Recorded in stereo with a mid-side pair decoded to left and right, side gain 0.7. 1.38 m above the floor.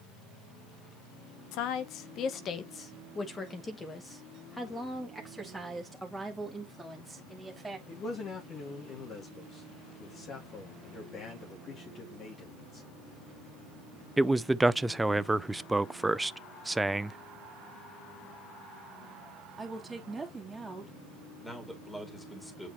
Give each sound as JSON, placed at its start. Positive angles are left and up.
{"t": 1.5, "sound": "a woman speaking", "azimuth_deg": 65, "distance_m": 1.1}
{"t": 7.9, "sound": "a man speaking", "azimuth_deg": 45, "distance_m": 2.0}
{"t": 14.2, "sound": "a man speaking", "azimuth_deg": -10, "distance_m": 0.5}
{"t": 19.6, "sound": "a woman speaking", "azimuth_deg": -15, "distance_m": 3.5}
{"t": 21.4, "sound": "a man speaking", "azimuth_deg": 5, "distance_m": 3.0}